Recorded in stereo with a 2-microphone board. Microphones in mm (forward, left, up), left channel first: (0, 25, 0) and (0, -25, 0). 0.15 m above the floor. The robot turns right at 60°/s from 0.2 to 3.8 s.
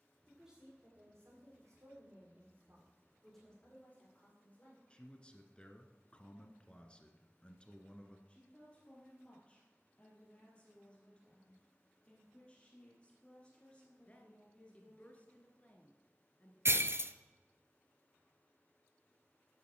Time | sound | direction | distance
0.3 | a woman speaking | 175° right | 6.5 m
4.9 | a man speaking | 25° left (ahead or behind) | 1.5 m
8.3 | a woman speaking | 20° left (ahead or behind) | 3.5 m
14.1 | a woman speaking | 25° left (ahead or behind) | 2.0 m
16.6 | breaking glass | 55° right (ahead or behind) | 0.6 m